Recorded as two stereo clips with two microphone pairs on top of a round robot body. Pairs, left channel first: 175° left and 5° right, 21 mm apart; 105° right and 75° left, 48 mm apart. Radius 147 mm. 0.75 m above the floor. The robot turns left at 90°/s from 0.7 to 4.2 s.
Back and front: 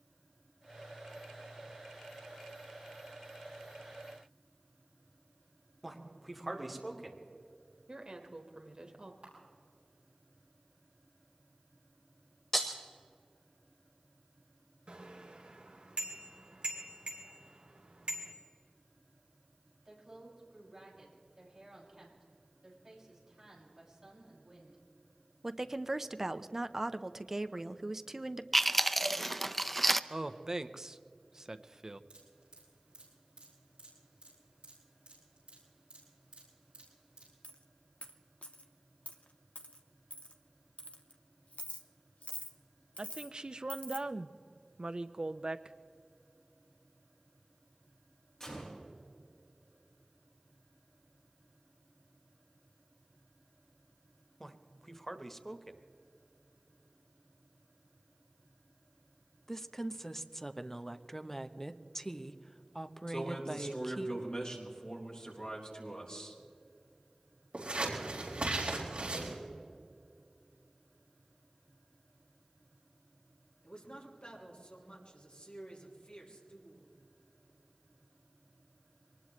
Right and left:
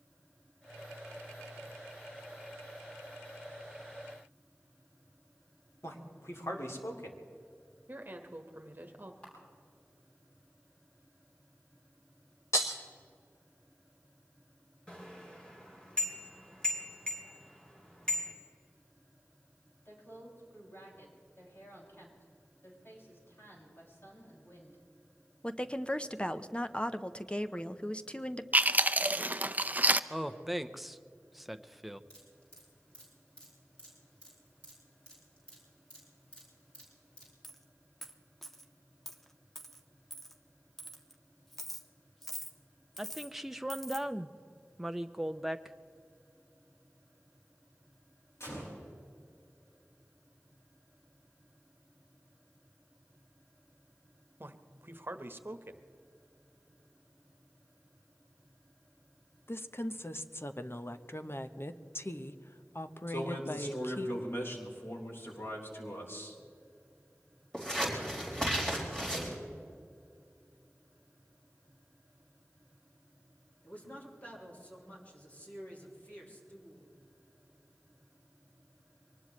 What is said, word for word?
Why, we've hardly spoken. Your aunt will permit it. I'll... Their clothes grew ragged, their hair unkempt, their faces tanned by sun and wind. What they conversed about was not audible to Gabriel, who was too independent. Oh, thanks, said Phil. I think she's run down, Marie called back. Why, we've hardly spoken. This consists of an electromagnet, T, operated so by a key... So ends the story of Gilgamesh in the form which survives to us. It was not a battle so much as a series of fierce duels.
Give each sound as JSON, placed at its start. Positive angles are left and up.
{"t": 5.8, "sound": "a man speaking", "azimuth_deg": -90, "distance_m": 2.5}
{"t": 7.9, "sound": "a woman speaking", "azimuth_deg": 40, "distance_m": 1.3}
{"t": 9.2, "sound": "a camera shutter", "azimuth_deg": -35, "distance_m": 7.0}
{"t": 12.5, "sound": "breaking glass", "azimuth_deg": -115, "distance_m": 0.5}
{"t": 14.9, "sound": "a bicycle bell", "azimuth_deg": -35, "distance_m": 2.5}
{"t": 19.9, "sound": "a woman speaking", "azimuth_deg": -70, "distance_m": 6.0}
{"t": 25.4, "sound": "a woman speaking", "azimuth_deg": -60, "distance_m": 0.9}
{"t": 28.5, "sound": "chewing", "azimuth_deg": 100, "distance_m": 0.7}
{"t": 30.1, "sound": "a man speaking", "azimuth_deg": 0, "distance_m": 0.9}
{"t": 32.1, "sound": "dripping", "azimuth_deg": -35, "distance_m": 6.5}
{"t": 37.4, "sound": "a dropped coin", "azimuth_deg": 170, "distance_m": 0.6}
{"t": 43.0, "sound": "a woman speaking", "azimuth_deg": -5, "distance_m": 0.7}
{"t": 48.4, "sound": "a gunshot", "azimuth_deg": -120, "distance_m": 7.0}
{"t": 54.4, "sound": "a man speaking", "azimuth_deg": 105, "distance_m": 1.3}
{"t": 59.5, "sound": "a woman speaking", "azimuth_deg": -115, "distance_m": 0.9}
{"t": 63.1, "sound": "a man speaking", "azimuth_deg": -135, "distance_m": 3.5}
{"t": 67.5, "sound": "scissors", "azimuth_deg": -30, "distance_m": 4.5}
{"t": 73.6, "sound": "a man speaking", "azimuth_deg": -160, "distance_m": 3.5}